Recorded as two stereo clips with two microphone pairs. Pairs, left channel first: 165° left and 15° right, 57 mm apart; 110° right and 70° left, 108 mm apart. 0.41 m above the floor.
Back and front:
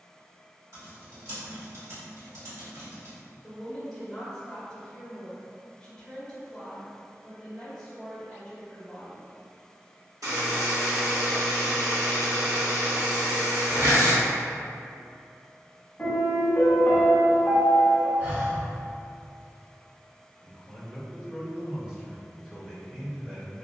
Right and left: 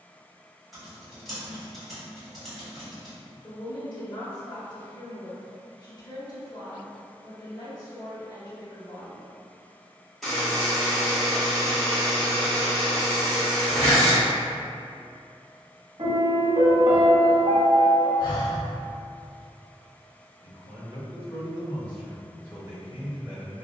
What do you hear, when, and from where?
0.7 s typing on a keyboard: 20° right, 1.7 m
3.4 s a woman speaking: 120° right, 0.9 m
10.2 s a buzzer: 25° right, 1.7 m
16.0 s a piano: 95° left, 0.8 m
18.2 s breathing: 70° right, 1.0 m
20.4 s a man speaking: 35° left, 1.3 m